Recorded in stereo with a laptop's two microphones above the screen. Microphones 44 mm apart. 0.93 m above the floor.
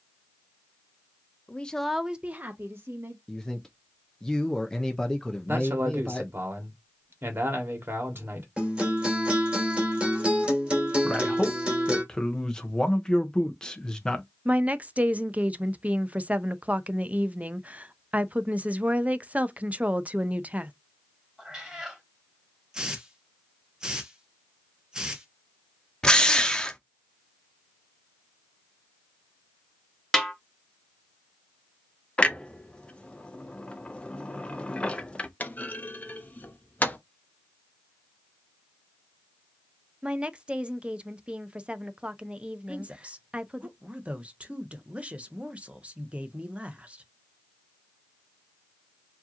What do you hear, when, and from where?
1.5 s a woman speaking: 30° left (ahead or behind), 0.6 m; by 3.2 s 65° right (ahead or behind), 1.0 m
3.3 s a man speaking: 10° left (ahead or behind), 0.5 m
5.5 s a man speaking: 55° right (ahead or behind), 1.7 m
8.6 s a guitar: 25° right (ahead or behind), 1.3 m
11.0 s a man speaking: 15° left (ahead or behind), 0.7 m
14.4 s a woman speaking: 30° right (ahead or behind), 0.5 m
21.4 s a cat meowing: 15° right (ahead or behind), 1.8 m
22.7 s a hiss: 15° right (ahead or behind), 0.9 m
26.0 s a drill: 20° left (ahead or behind), 0.7 m
30.1 s a snare drum: centre (ahead or behind), 1.6 m
32.2 s a clunk: 25° left (ahead or behind), 0.6 m
35.4 s a clunk: 40° left (ahead or behind), 0.6 m
40.0 s a woman speaking: 25° right (ahead or behind), 0.5 m
42.7 s a woman speaking: 30° right (ahead or behind), 0.7 m